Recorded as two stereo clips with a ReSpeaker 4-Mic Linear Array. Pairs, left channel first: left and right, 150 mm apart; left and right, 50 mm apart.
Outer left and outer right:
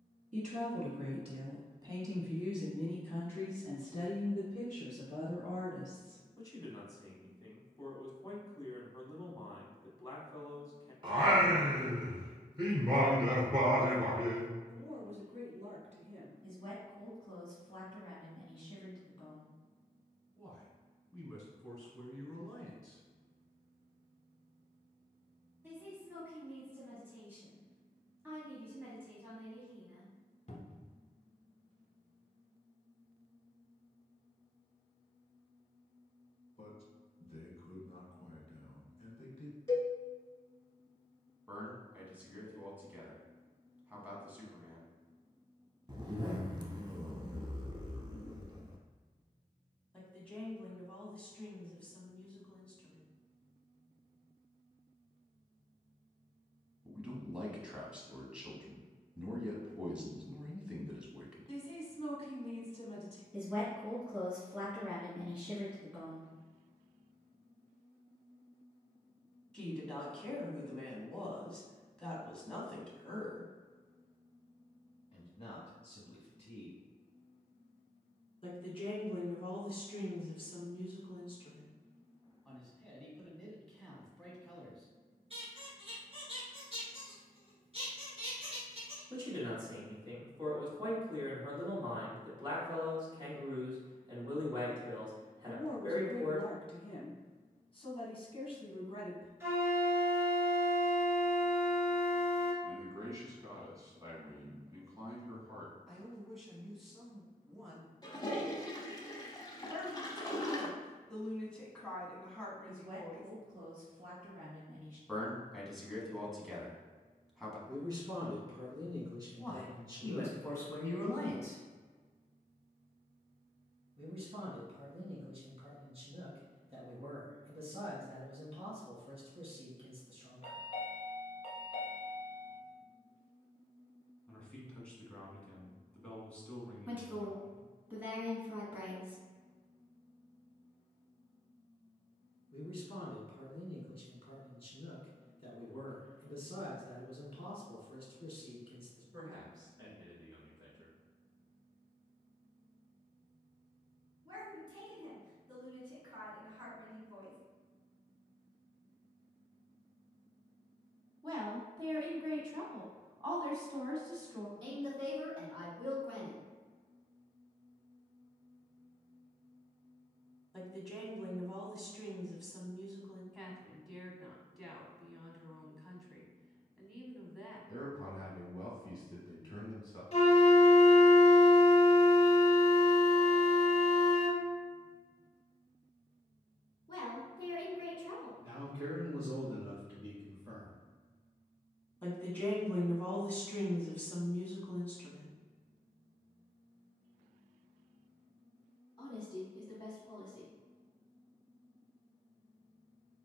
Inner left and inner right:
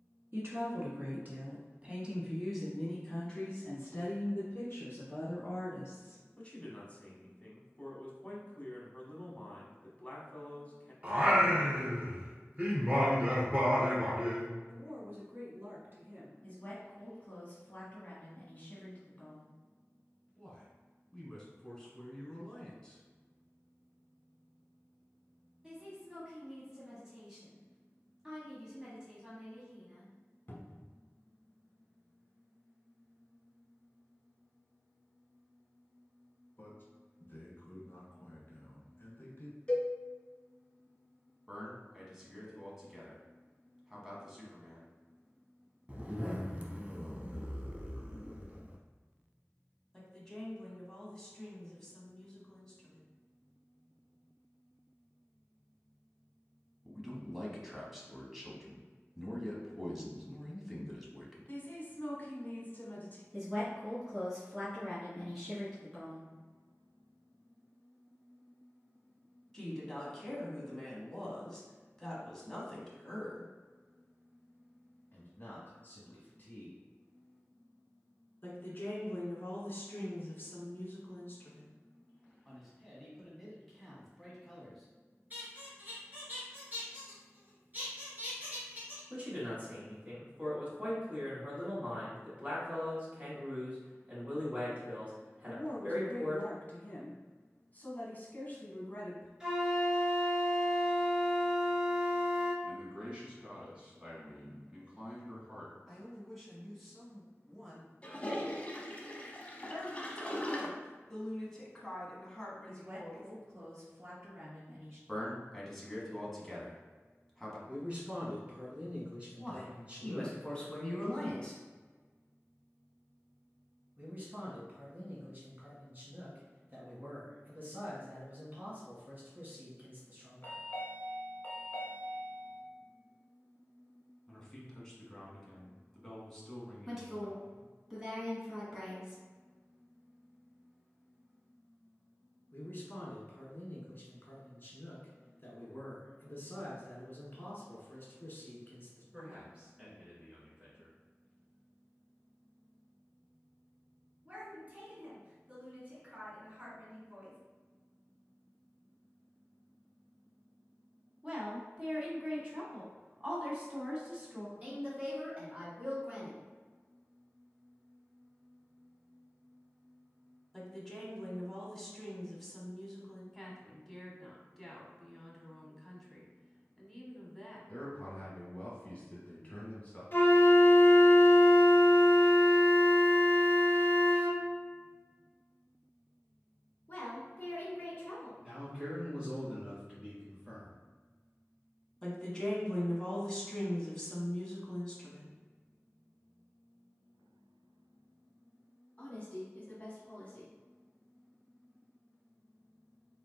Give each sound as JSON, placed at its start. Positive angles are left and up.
{"t": 0.3, "sound": "a woman speaking", "side_deg": -55, "distance_m": 1.6}
{"t": 6.4, "sound": "a man speaking", "side_deg": 25, "distance_m": 1.0}
{"t": 11.0, "sound": "singing", "side_deg": -35, "distance_m": 1.1}
{"t": 14.7, "sound": "a woman speaking", "side_deg": -45, "distance_m": 1.5}
{"t": 16.4, "sound": "a woman speaking", "side_deg": 35, "distance_m": 1.7}
{"t": 20.4, "sound": "a man speaking", "side_deg": 5, "distance_m": 1.1}
{"t": 25.6, "sound": "a woman speaking", "side_deg": -15, "distance_m": 1.6}
{"t": 30.5, "sound": "a cupboard door", "side_deg": 45, "distance_m": 0.8}
{"t": 36.6, "sound": "a man speaking", "side_deg": 45, "distance_m": 1.8}
{"t": 39.7, "sound": "a cowbell", "side_deg": 25, "distance_m": 0.7}
{"t": 41.5, "sound": "a man speaking", "side_deg": -10, "distance_m": 1.3}
{"t": 45.9, "sound": "a zipper", "side_deg": -30, "distance_m": 0.6}
{"t": 49.9, "sound": "a woman speaking", "side_deg": 10, "distance_m": 1.4}
{"t": 56.9, "sound": "a man speaking", "side_deg": -5, "distance_m": 1.0}
{"t": 61.5, "sound": "a woman speaking", "side_deg": 35, "distance_m": 1.1}
{"t": 63.3, "sound": "a woman speaking", "side_deg": -5, "distance_m": 1.9}
{"t": 69.5, "sound": "a woman speaking", "side_deg": 5, "distance_m": 1.3}
{"t": 75.1, "sound": "a man speaking", "side_deg": 35, "distance_m": 1.7}
{"t": 78.4, "sound": "a woman speaking", "side_deg": 35, "distance_m": 1.8}
{"t": 82.5, "sound": "a man speaking", "side_deg": 5, "distance_m": 1.6}
{"t": 85.3, "sound": "a squeak", "side_deg": -40, "distance_m": 2.0}
{"t": 89.1, "sound": "a man speaking", "side_deg": -30, "distance_m": 2.0}
{"t": 95.5, "sound": "a woman speaking", "side_deg": 35, "distance_m": 1.2}
{"t": 99.4, "sound": "a flute", "side_deg": -15, "distance_m": 1.3}
{"t": 102.6, "sound": "a man speaking", "side_deg": -25, "distance_m": 1.6}
{"t": 105.9, "sound": "a man speaking", "side_deg": 0, "distance_m": 1.7}
{"t": 108.0, "sound": "a toilet flushing", "side_deg": 25, "distance_m": 0.7}
{"t": 109.7, "sound": "a woman speaking", "side_deg": 5, "distance_m": 1.2}
{"t": 112.7, "sound": "a woman speaking", "side_deg": -55, "distance_m": 1.9}
{"t": 115.1, "sound": "a man speaking", "side_deg": 0, "distance_m": 1.3}
{"t": 117.7, "sound": "a man speaking", "side_deg": -25, "distance_m": 2.0}
{"t": 119.4, "sound": "a man speaking", "side_deg": 20, "distance_m": 1.2}
{"t": 124.0, "sound": "a man speaking", "side_deg": -40, "distance_m": 1.7}
{"t": 130.4, "sound": "a chime", "side_deg": 40, "distance_m": 1.3}
{"t": 134.3, "sound": "a man speaking", "side_deg": 10, "distance_m": 1.5}
{"t": 136.9, "sound": "a woman speaking", "side_deg": -10, "distance_m": 1.7}
{"t": 142.5, "sound": "a man speaking", "side_deg": 40, "distance_m": 1.8}
{"t": 149.1, "sound": "a man speaking", "side_deg": -25, "distance_m": 1.8}
{"t": 154.2, "sound": "a woman speaking", "side_deg": -30, "distance_m": 1.9}
{"t": 161.2, "sound": "a woman speaking", "side_deg": -30, "distance_m": 1.5}
{"t": 164.6, "sound": "a woman speaking", "side_deg": -35, "distance_m": 1.9}
{"t": 170.5, "sound": "a woman speaking", "side_deg": 0, "distance_m": 1.0}
{"t": 173.3, "sound": "a woman speaking", "side_deg": 0, "distance_m": 1.0}
{"t": 177.7, "sound": "a man speaking", "side_deg": 30, "distance_m": 1.5}
{"t": 180.1, "sound": "a flute", "side_deg": 45, "distance_m": 0.7}
{"t": 186.9, "sound": "a woman speaking", "side_deg": 30, "distance_m": 2.0}
{"t": 188.4, "sound": "a man speaking", "side_deg": -20, "distance_m": 1.9}
{"t": 192.0, "sound": "a woman speaking", "side_deg": 10, "distance_m": 1.4}
{"t": 199.0, "sound": "a woman speaking", "side_deg": 30, "distance_m": 1.1}